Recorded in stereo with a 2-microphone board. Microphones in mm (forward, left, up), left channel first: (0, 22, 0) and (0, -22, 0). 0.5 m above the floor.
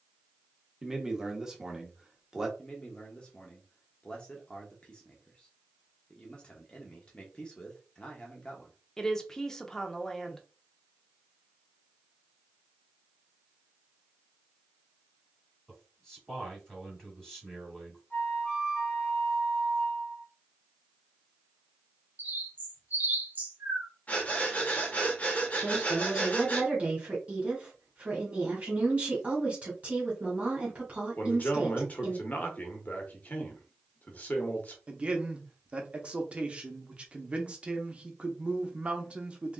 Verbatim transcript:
You made me learn this morning. Blessed You made me learn this morning. Blessed are the peacemakers. You must have an enemy to make peace with, and I haven't got one. It is peace upon the land. The spy fell into the snare laid. Thursday was a red letter day for Edith, for in the afternoon she always took tea with Mama and Papa. When the gentleman took in... to knocking, back he came, to the same old... Again, that exultation which convinced him he could move mountains with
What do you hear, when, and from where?
0.8 s a man speaking: 10° right (ahead or behind), 1.1 m
2.6 s a man speaking: 20° left (ahead or behind), 0.9 m
9.0 s a woman speaking: 10° left (ahead or behind), 0.7 m
15.7 s a man speaking: 15° left (ahead or behind), 2.5 m
18.1 s a flute: 30° left (ahead or behind), 2 m
22.2 s a bird: 40° right (ahead or behind), 1.6 m
24.1 s breathing: 30° left (ahead or behind), 1.0 m
25.6 s a woman speaking: 30° right (ahead or behind), 1.7 m
31.2 s a man speaking: 30° left (ahead or behind), 1.2 m
34.9 s a man speaking: 25° right (ahead or behind), 0.9 m